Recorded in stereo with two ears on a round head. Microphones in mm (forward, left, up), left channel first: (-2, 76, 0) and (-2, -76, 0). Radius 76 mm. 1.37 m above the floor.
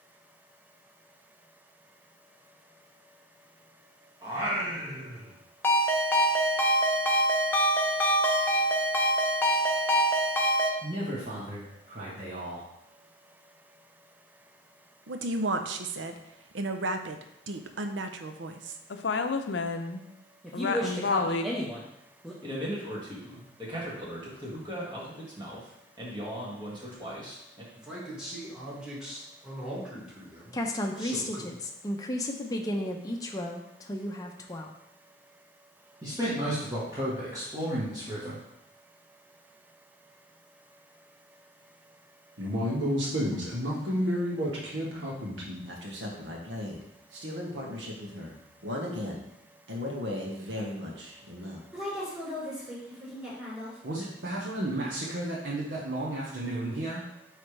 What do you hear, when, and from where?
4.2 s singing: 25° right (ahead or behind), 1.3 m
5.6 s a ringtone: 15° left (ahead or behind), 0.6 m
10.8 s a man speaking: 40° right (ahead or behind), 1.4 m
15.1 s a woman speaking: 75° right (ahead or behind), 0.6 m
18.9 s a woman speaking: 75° left (ahead or behind), 0.6 m
20.4 s a woman speaking: centre (ahead or behind), 0.9 m
22.4 s a man speaking: 25° right (ahead or behind), 1.9 m
27.7 s a man speaking: 5° right (ahead or behind), 2.5 m
30.5 s a woman speaking: 20° left (ahead or behind), 0.7 m
36.0 s a man speaking: 20° right (ahead or behind), 1.4 m
42.4 s a man speaking: 75° right (ahead or behind), 1.7 m
45.6 s a man speaking: 75° right (ahead or behind), 1.4 m
51.7 s a woman speaking: 5° right (ahead or behind), 3.5 m
53.8 s a man speaking: 65° right (ahead or behind), 1.0 m